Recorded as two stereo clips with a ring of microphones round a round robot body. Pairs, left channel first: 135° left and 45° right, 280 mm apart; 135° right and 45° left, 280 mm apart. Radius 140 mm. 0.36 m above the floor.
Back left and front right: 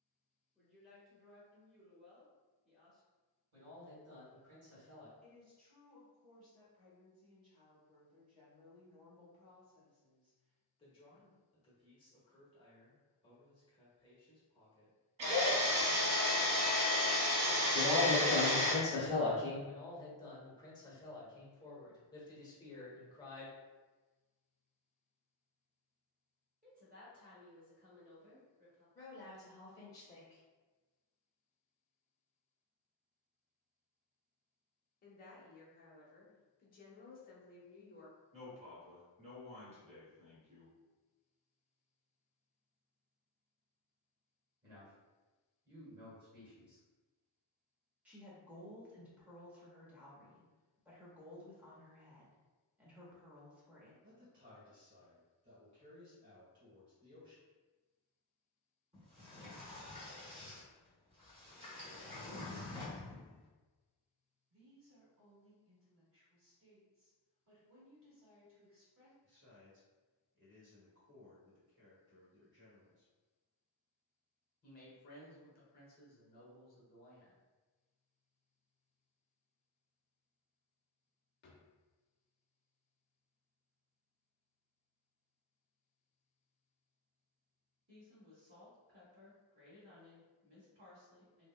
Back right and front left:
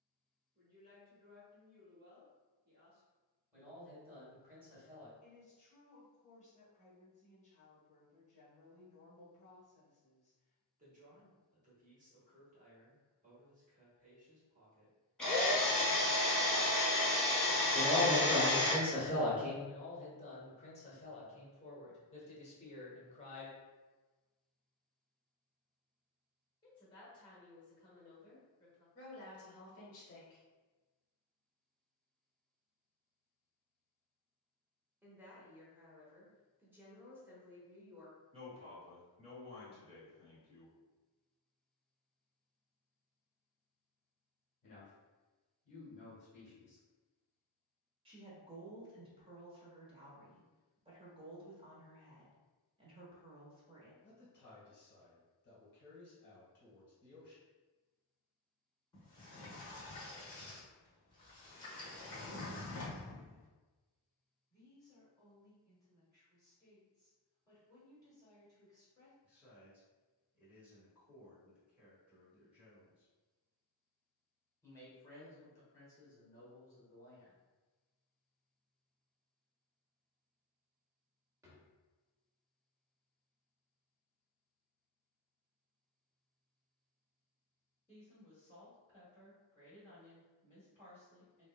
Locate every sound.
0.6 s a woman speaking: 45° left, 1.2 m
3.5 s a man speaking: 35° right, 1.8 m
5.2 s a woman speaking: 85° right, 1.4 m
10.8 s a man speaking: 80° left, 1.0 m
15.2 s a drill: 50° right, 1.1 m
17.7 s a man speaking: 120° left, 1.0 m
19.7 s a man speaking: 165° right, 0.9 m
26.6 s a woman speaking: 75° right, 1.5 m
28.9 s a woman speaking: 160° right, 0.9 m
35.0 s a woman speaking: 120° left, 0.9 m
38.3 s a man speaking: straight ahead, 1.2 m
44.6 s a man speaking: 85° right, 1.7 m
48.0 s a woman speaking: 30° left, 0.8 m
54.0 s a man speaking: 100° right, 2.0 m
58.9 s a sliding door: 85° right, 1.3 m
64.5 s a woman speaking: 60° right, 1.7 m
69.2 s a man speaking: 35° right, 1.4 m
74.6 s a man speaking: 155° left, 1.2 m
81.4 s a drawer: 120° left, 0.6 m
87.9 s a woman speaking: 60° right, 1.4 m